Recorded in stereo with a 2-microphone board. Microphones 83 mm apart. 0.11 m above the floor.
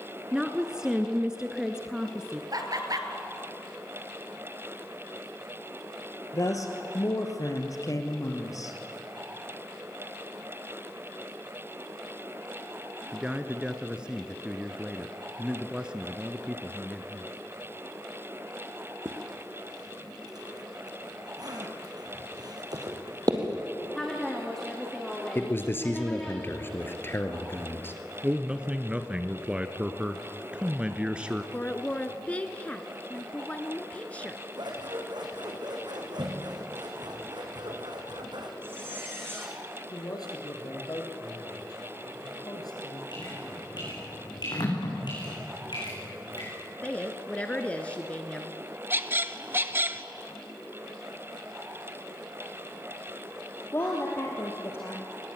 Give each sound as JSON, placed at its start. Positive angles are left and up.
{"t": 0.3, "sound": "a woman speaking", "side_deg": -10, "distance_m": 1.1}
{"t": 2.5, "sound": "laughter", "side_deg": -50, "distance_m": 1.8}
{"t": 6.3, "sound": "a woman speaking", "side_deg": 45, "distance_m": 2.5}
{"t": 13.1, "sound": "a man speaking", "side_deg": -10, "distance_m": 1.2}
{"t": 19.1, "sound": "a zipper", "side_deg": -55, "distance_m": 3.0}
{"t": 23.9, "sound": "a woman speaking", "side_deg": 5, "distance_m": 5.0}
{"t": 25.4, "sound": "a man speaking", "side_deg": 25, "distance_m": 2.0}
{"t": 28.2, "sound": "a man speaking", "side_deg": -10, "distance_m": 1.1}
{"t": 31.5, "sound": "a woman speaking", "side_deg": 15, "distance_m": 1.1}
{"t": 34.6, "sound": "scissors", "side_deg": -60, "distance_m": 3.5}
{"t": 38.6, "sound": "a zipper", "side_deg": -25, "distance_m": 3.5}
{"t": 39.9, "sound": "a man speaking", "side_deg": 50, "distance_m": 4.0}
{"t": 43.1, "sound": "dripping", "side_deg": 65, "distance_m": 8.0}
{"t": 46.8, "sound": "a woman speaking", "side_deg": 15, "distance_m": 1.1}
{"t": 48.9, "sound": "a squeak", "side_deg": -30, "distance_m": 0.7}
{"t": 53.7, "sound": "a woman speaking", "side_deg": 30, "distance_m": 2.5}